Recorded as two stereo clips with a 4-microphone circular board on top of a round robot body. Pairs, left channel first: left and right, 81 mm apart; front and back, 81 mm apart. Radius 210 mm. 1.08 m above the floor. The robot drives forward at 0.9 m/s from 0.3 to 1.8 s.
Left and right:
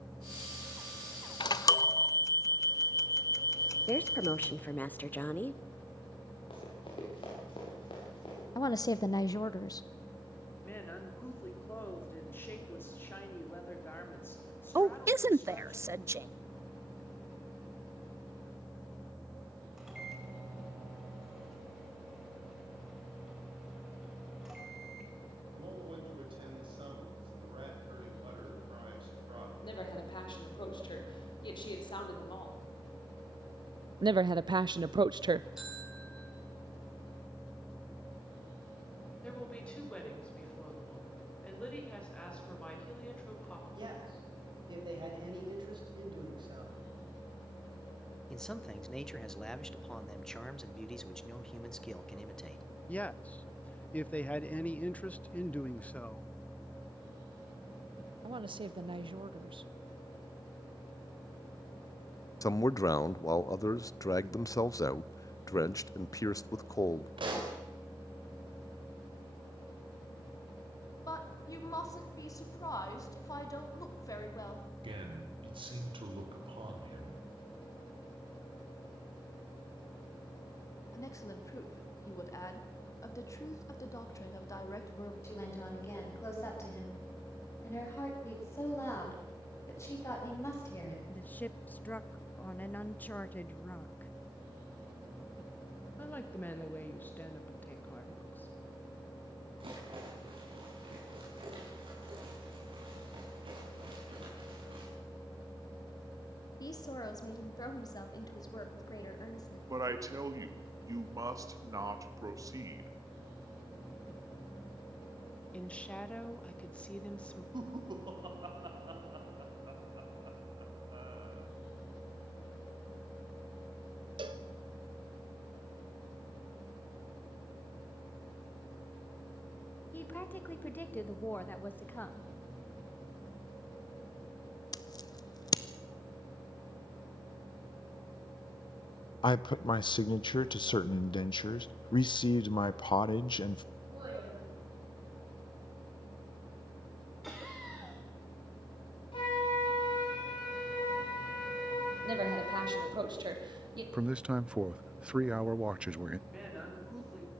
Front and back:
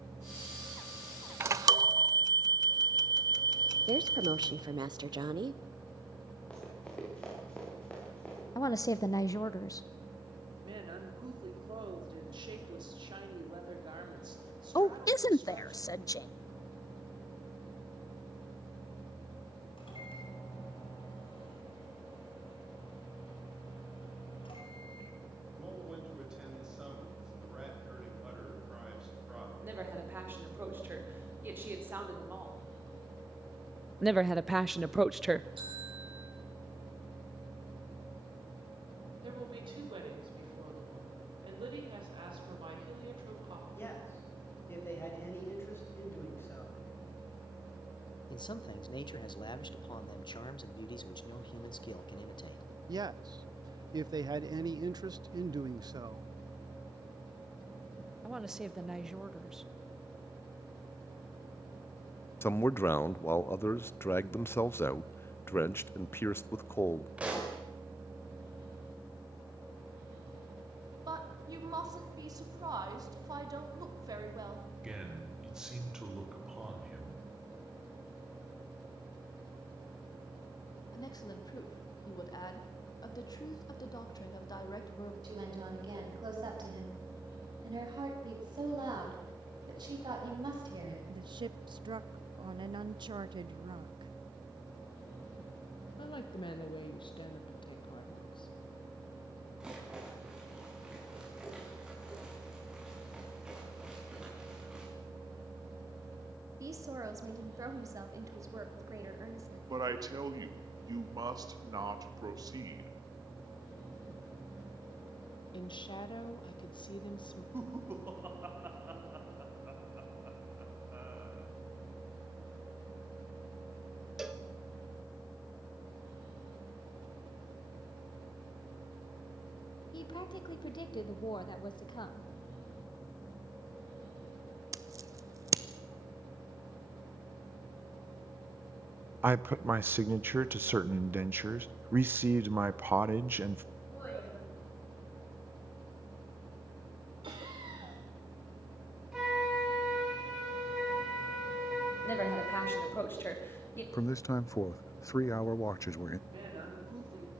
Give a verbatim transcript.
There's promotion for Master Johnny. I want to save the nice orders. Men uncouthly clothed in shapeless, shiny leather garments. Oh, isn't there? Said Jane. Never had a passion approached her, yet she had sounded them all. There will be two weddings before the one, and Liddy has asked for my heliotrope hot. Yes, if they had any interest in doing so. In some things, nature has lavished upon them charms and beauties which no human skill can imitate. Yes, if they had any interest in doing so. I want to save the nice orders. Some were drowned, while others dragged themselves out, drenched and pierced with cold. But you mustn't be surprised if I don't look very well. Again, it seemed to look upon him. An excellent proof, he would add, of the truth of the doctrine of direct birth. She went on again, close up to him, and her heart beat so loud that she thought he must hear it. The ship struck on an uncharted rock. I like the manly way you stand up and take hardness. These sorrows made him throw himself into his work with greater earnestness. But I tell you, you must not proceed. In shadow, I could see them sleeping. He practically predicted the war that was to come. I put my signature to certain indentures, received my pottage, and never had a passion approached her. Yet from this time forth, three-hour watches were in.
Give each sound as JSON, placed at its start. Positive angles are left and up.
{"t": 1.4, "sound": "a chime", "azimuth_deg": 115, "distance_m": 0.6}
{"t": 3.9, "sound": "a woman speaking", "azimuth_deg": 160, "distance_m": 1.2}
{"t": 6.5, "sound": "running footsteps", "azimuth_deg": 75, "distance_m": 6.0}
{"t": 8.6, "sound": "a woman speaking", "azimuth_deg": 45, "distance_m": 0.8}
{"t": 10.6, "sound": "a woman speaking", "azimuth_deg": 155, "distance_m": 3.5}
{"t": 14.8, "sound": "a woman speaking", "azimuth_deg": -35, "distance_m": 0.5}
{"t": 19.8, "sound": "a microwave", "azimuth_deg": -5, "distance_m": 4.5}
{"t": 25.5, "sound": "a man speaking", "azimuth_deg": -100, "distance_m": 7.5}
{"t": 29.6, "sound": "a woman speaking", "azimuth_deg": 115, "distance_m": 4.0}
{"t": 34.0, "sound": "a woman speaking", "azimuth_deg": -95, "distance_m": 0.6}
{"t": 35.6, "sound": "a bell", "azimuth_deg": -175, "distance_m": 7.0}
{"t": 39.2, "sound": "a woman speaking", "azimuth_deg": 165, "distance_m": 6.5}
{"t": 43.7, "sound": "a man speaking", "azimuth_deg": -60, "distance_m": 6.0}
{"t": 48.3, "sound": "a man speaking", "azimuth_deg": 10, "distance_m": 1.5}
{"t": 52.9, "sound": "a man speaking", "azimuth_deg": 160, "distance_m": 0.7}
{"t": 58.2, "sound": "a woman speaking", "azimuth_deg": -95, "distance_m": 1.0}
{"t": 62.4, "sound": "a man speaking", "azimuth_deg": 55, "distance_m": 0.7}
{"t": 67.2, "sound": "a pop", "azimuth_deg": -105, "distance_m": 5.0}
{"t": 71.1, "sound": "a woman speaking", "azimuth_deg": 140, "distance_m": 3.0}
{"t": 74.8, "sound": "a man speaking", "azimuth_deg": -100, "distance_m": 5.0}
{"t": 80.9, "sound": "a woman speaking", "azimuth_deg": 40, "distance_m": 2.5}
{"t": 85.2, "sound": "a woman speaking", "azimuth_deg": 145, "distance_m": 7.0}
{"t": 91.1, "sound": "a woman speaking", "azimuth_deg": 160, "distance_m": 0.7}
{"t": 96.0, "sound": "a woman speaking", "azimuth_deg": 20, "distance_m": 1.3}
{"t": 99.6, "sound": "a rattle", "azimuth_deg": -100, "distance_m": 6.5}
{"t": 106.6, "sound": "a woman speaking", "azimuth_deg": 130, "distance_m": 3.0}
{"t": 109.7, "sound": "a woman speaking", "azimuth_deg": -140, "distance_m": 1.9}
{"t": 115.5, "sound": "a woman speaking", "azimuth_deg": 15, "distance_m": 1.8}
{"t": 117.5, "sound": "laughter", "azimuth_deg": -115, "distance_m": 3.5}
{"t": 124.2, "sound": "a cowbell", "azimuth_deg": -95, "distance_m": 1.9}
{"t": 129.9, "sound": "a woman speaking", "azimuth_deg": 25, "distance_m": 2.0}
{"t": 134.7, "sound": "scissors", "azimuth_deg": 130, "distance_m": 0.7}
{"t": 139.2, "sound": "a man speaking", "azimuth_deg": 115, "distance_m": 0.6}
{"t": 143.9, "sound": "a woman speaking", "azimuth_deg": -65, "distance_m": 9.5}
{"t": 147.2, "sound": "laughter", "azimuth_deg": 180, "distance_m": 2.5}
{"t": 149.1, "sound": "a flute", "azimuth_deg": 100, "distance_m": 7.0}
{"t": 152.0, "sound": "a woman speaking", "azimuth_deg": -65, "distance_m": 3.5}
{"t": 153.9, "sound": "a man speaking", "azimuth_deg": -20, "distance_m": 0.6}
{"t": 156.3, "sound": "a woman speaking", "azimuth_deg": -175, "distance_m": 8.5}